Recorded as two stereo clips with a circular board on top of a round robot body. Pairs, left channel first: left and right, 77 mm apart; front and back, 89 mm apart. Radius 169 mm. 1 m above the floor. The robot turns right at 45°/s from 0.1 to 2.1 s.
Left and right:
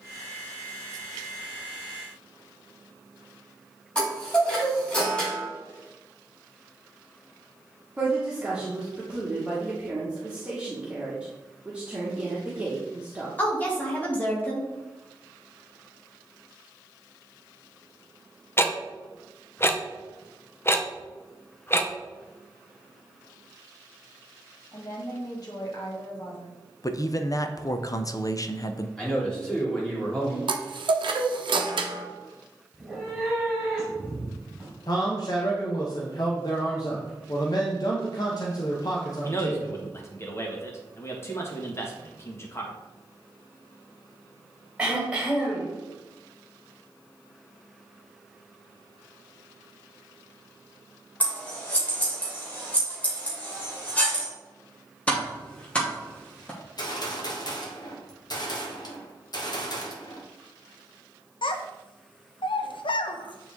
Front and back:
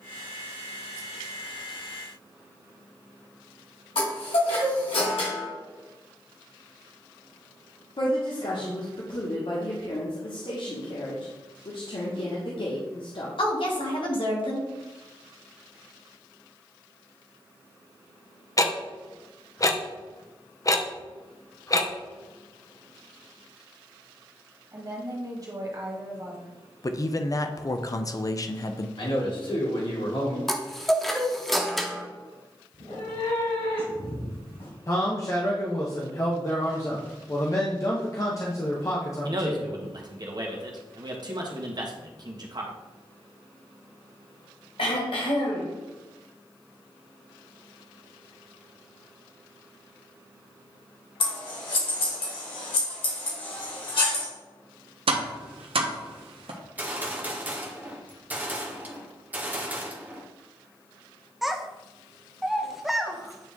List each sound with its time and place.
4.0 s a chime: 10° left, 2.5 m
8.0 s a woman speaking: 15° right, 1.4 m
13.4 s a woman speaking: 20° left, 2 m
18.6 s ticking: 40° left, 1.0 m
24.7 s a woman speaking: 130° left, 2.0 m
26.8 s a man speaking: 45° left, 0.6 m
29.0 s a man speaking: 10° left, 3 m
30.5 s a chime: 90° right, 0.7 m
32.7 s a cat meowing: 5° right, 3 m
34.9 s a man speaking: 50° left, 1.0 m
39.2 s a man speaking: 145° left, 1.5 m
44.8 s throat clearing: 15° right, 1.8 m
51.2 s scissors: 20° left, 2.0 m
55.1 s tapping: 165° left, 0.9 m
56.6 s a gunshot: 110° left, 1.6 m
61.4 s a child speaking: 90° left, 0.6 m